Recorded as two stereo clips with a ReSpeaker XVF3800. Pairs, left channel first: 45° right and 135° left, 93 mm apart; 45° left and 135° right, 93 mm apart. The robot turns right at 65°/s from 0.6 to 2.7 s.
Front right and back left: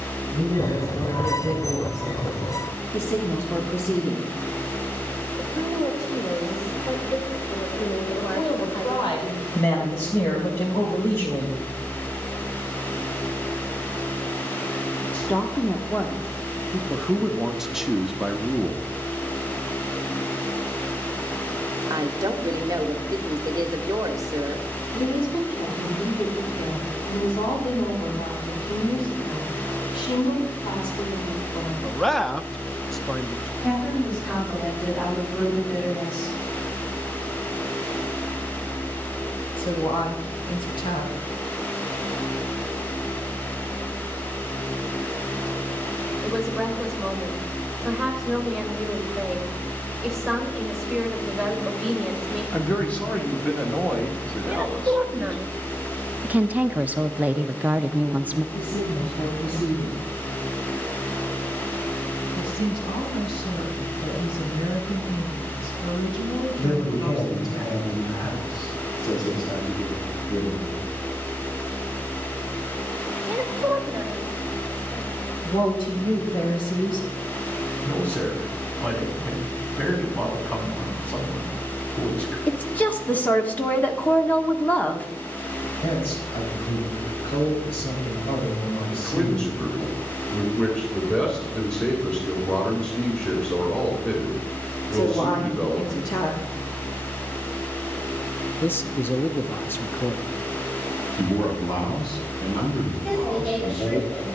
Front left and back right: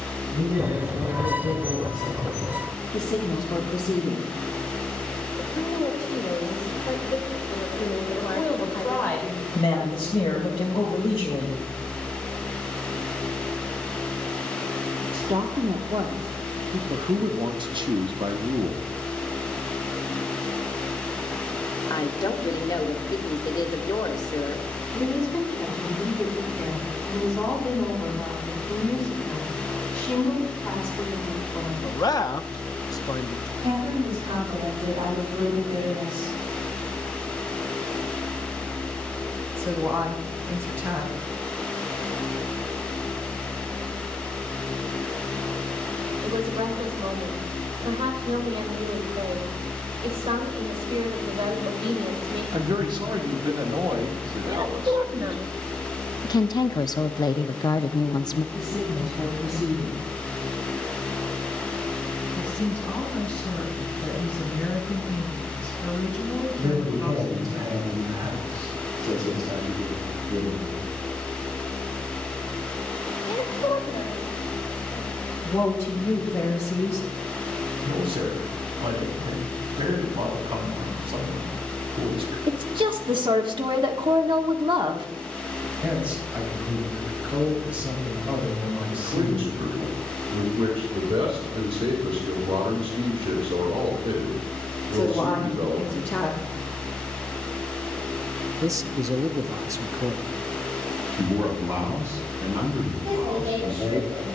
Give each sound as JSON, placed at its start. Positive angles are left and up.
{"t": 0.3, "sound": "a man speaking", "azimuth_deg": 170, "distance_m": 6.5}
{"t": 2.9, "sound": "a woman speaking", "azimuth_deg": 10, "distance_m": 1.5}
{"t": 5.4, "sound": "a woman speaking", "azimuth_deg": 5, "distance_m": 2.5}
{"t": 8.1, "sound": "a woman speaking", "azimuth_deg": -20, "distance_m": 2.5}
{"t": 9.6, "sound": "a man speaking", "azimuth_deg": 5, "distance_m": 2.5}
{"t": 15.1, "sound": "a woman speaking", "azimuth_deg": -115, "distance_m": 1.1}
{"t": 16.9, "sound": "a man speaking", "azimuth_deg": -140, "distance_m": 1.0}
{"t": 21.9, "sound": "a woman speaking", "azimuth_deg": 90, "distance_m": 1.3}
{"t": 24.9, "sound": "a woman speaking", "azimuth_deg": -25, "distance_m": 7.0}
{"t": 31.8, "sound": "a man speaking", "azimuth_deg": 40, "distance_m": 0.7}
{"t": 33.6, "sound": "a woman speaking", "azimuth_deg": -115, "distance_m": 6.0}
{"t": 39.6, "sound": "a woman speaking", "azimuth_deg": -70, "distance_m": 4.0}
{"t": 46.2, "sound": "a woman speaking", "azimuth_deg": -135, "distance_m": 3.0}
{"t": 52.5, "sound": "a man speaking", "azimuth_deg": -120, "distance_m": 1.8}
{"t": 54.5, "sound": "a woman speaking", "azimuth_deg": -160, "distance_m": 1.0}
{"t": 56.2, "sound": "a woman speaking", "azimuth_deg": 65, "distance_m": 0.7}
{"t": 58.5, "sound": "a woman speaking", "azimuth_deg": -45, "distance_m": 3.5}
{"t": 62.4, "sound": "a woman speaking", "azimuth_deg": -30, "distance_m": 4.5}
{"t": 66.6, "sound": "a man speaking", "azimuth_deg": -90, "distance_m": 3.5}
{"t": 73.3, "sound": "a woman speaking", "azimuth_deg": 60, "distance_m": 2.0}
{"t": 75.4, "sound": "a woman speaking", "azimuth_deg": -15, "distance_m": 3.0}
{"t": 77.8, "sound": "a man speaking", "azimuth_deg": -120, "distance_m": 5.5}
{"t": 82.5, "sound": "a woman speaking", "azimuth_deg": -115, "distance_m": 1.2}
{"t": 85.8, "sound": "a man speaking", "azimuth_deg": -60, "distance_m": 5.0}
{"t": 88.9, "sound": "a man speaking", "azimuth_deg": -125, "distance_m": 3.0}
{"t": 94.9, "sound": "a woman speaking", "azimuth_deg": -20, "distance_m": 1.5}
{"t": 98.6, "sound": "a man speaking", "azimuth_deg": -100, "distance_m": 0.8}
{"t": 101.2, "sound": "a man speaking", "azimuth_deg": -75, "distance_m": 6.0}
{"t": 103.0, "sound": "a woman speaking", "azimuth_deg": -130, "distance_m": 5.0}